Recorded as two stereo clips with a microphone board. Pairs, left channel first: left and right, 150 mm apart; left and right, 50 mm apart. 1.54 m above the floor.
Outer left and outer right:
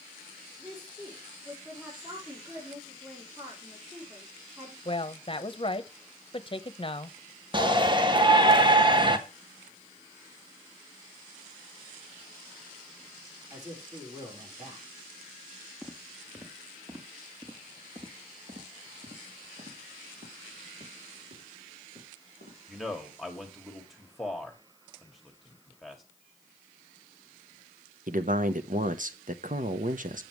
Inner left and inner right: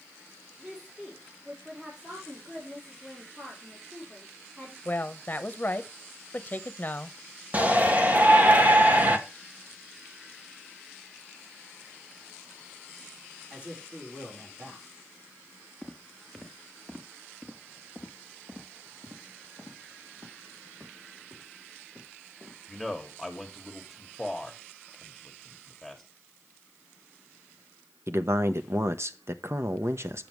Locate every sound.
0.6 s a woman speaking: 20° right (ahead or behind), 5 m
4.8 s a woman speaking: 35° left (ahead or behind), 0.8 m
7.5 s a shout: 30° right (ahead or behind), 1.5 m
13.5 s a man speaking: 25° right (ahead or behind), 5 m
15.8 s footsteps: 10° left (ahead or behind), 2.0 m; by 22.6 s 75° right (ahead or behind), 6.5 m
22.7 s a man speaking: centre (ahead or behind), 1.5 m
28.1 s a man speaking: 60° right (ahead or behind), 0.9 m